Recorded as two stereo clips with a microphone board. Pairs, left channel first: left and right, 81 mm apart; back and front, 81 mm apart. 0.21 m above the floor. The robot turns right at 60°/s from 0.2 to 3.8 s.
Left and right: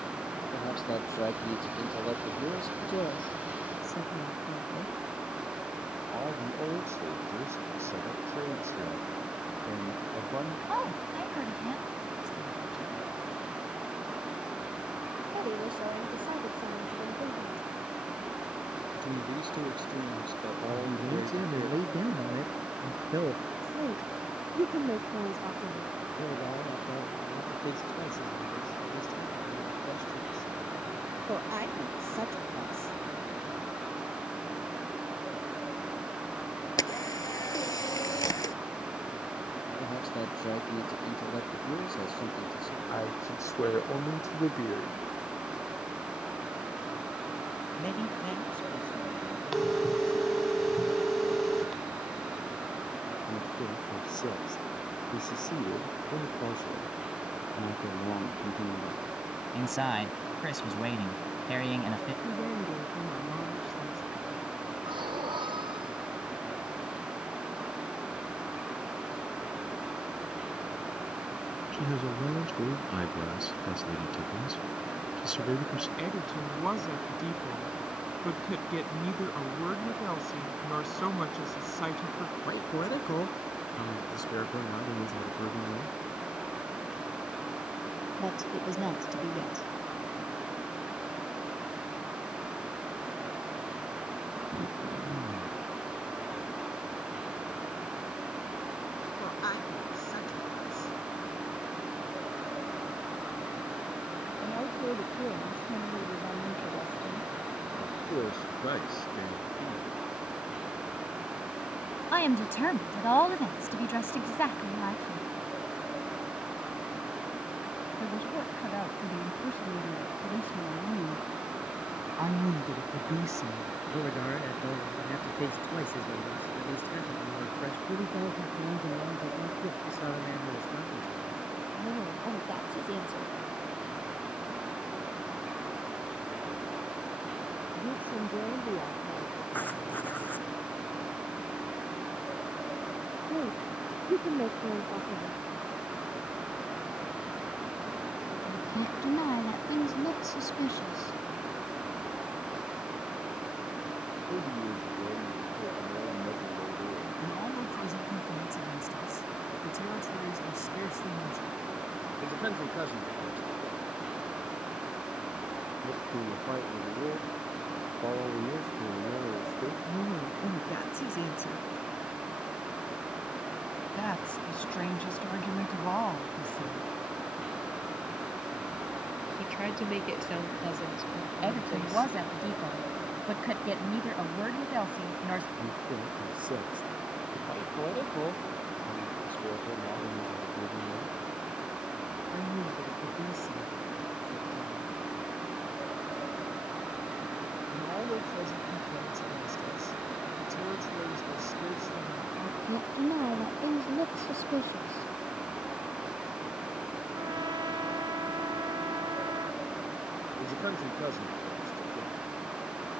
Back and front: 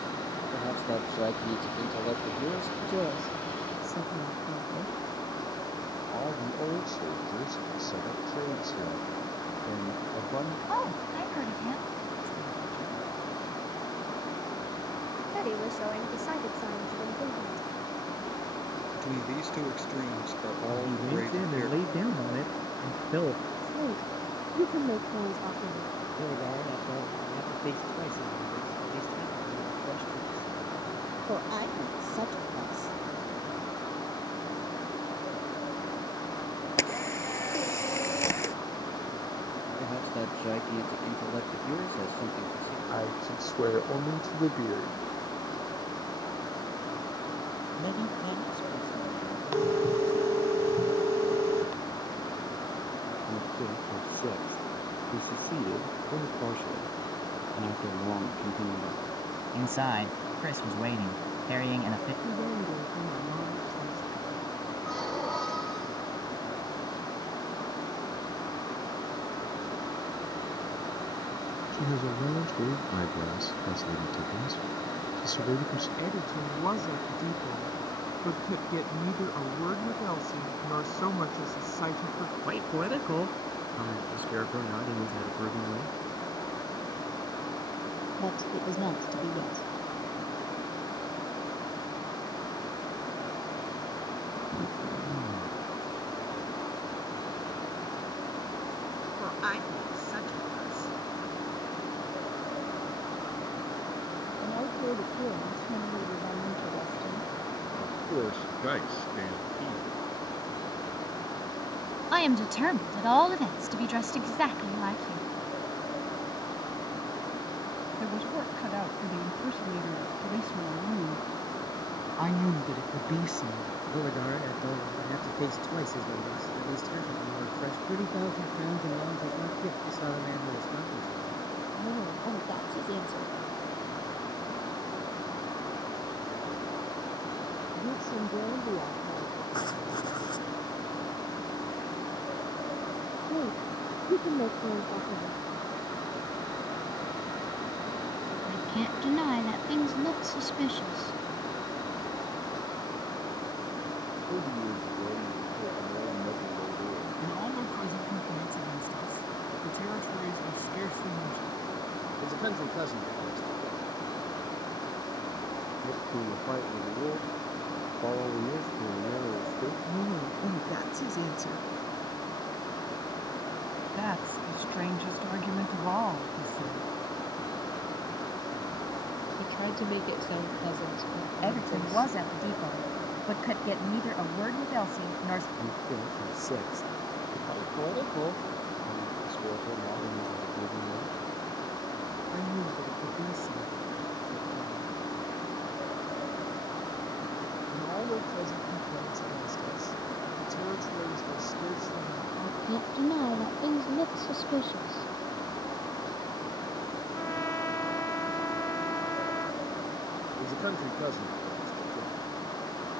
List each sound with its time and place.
0.5 s a man speaking: 105° left; by 2.7 s 125° right
2.8 s a woman speaking: 70° left; by 5.0 s 130° left
6.1 s a man speaking: 145° right
10.7 s a woman speaking: 155° right
15.3 s a woman speaking: 90° right
18.9 s a man speaking: 80° right
20.7 s a man speaking: 60° right
23.6 s a woman speaking: 40° right
26.1 s a man speaking: 115° left
31.3 s a woman speaking: 30° right
36.8 s a camera shutter: 130° left
39.8 s a man speaking: 115° left
42.9 s a man speaking: 140° left
47.8 s a man speaking: 165° left
49.5 s a phone ringing: straight ahead
53.2 s a man speaking: 115° left
59.5 s a man speaking: 5° right
62.2 s a woman speaking: straight ahead
64.8 s a squeak: 95° right
71.7 s a man speaking: 170° right
76.0 s a woman speaking: straight behind
82.5 s a man speaking: 65° left
88.2 s a woman speaking: 175° right
94.5 s throat clearing: 110° right
99.2 s a woman speaking: 80° left
104.4 s a woman speaking: 160° left
107.8 s a man speaking: 105° left
112.1 s a woman speaking: 85° left
118.0 s a woman speaking: 60° left
122.2 s a woman speaking: 75° right
123.9 s a man speaking: 150° left
127.9 s a man speaking: 90° right
129.8 s a man speaking: 145° left
131.8 s a woman speaking: 165° right
137.8 s a woman speaking: 155° left
139.5 s writing: 155° left
143.1 s a woman speaking: 165° right
148.4 s a woman speaking: 85° left
154.3 s a man speaking: 45° right
157.2 s a man speaking: 125° left
162.2 s a man speaking: 20° right
165.8 s a man speaking: 135° right
169.8 s a woman speaking: 145° left
173.9 s a woman speaking: 35° left
179.4 s a woman speaking: 170° right
181.4 s a woman speaking: 150° right
185.6 s a man speaking: 90° right
187.5 s a man speaking: 160° left
192.3 s a woman speaking: 45° right
197.7 s a man speaking: 140° right
202.3 s a woman speaking: 145° right
207.1 s a trumpet: 125° right
210.4 s a man speaking: 45° right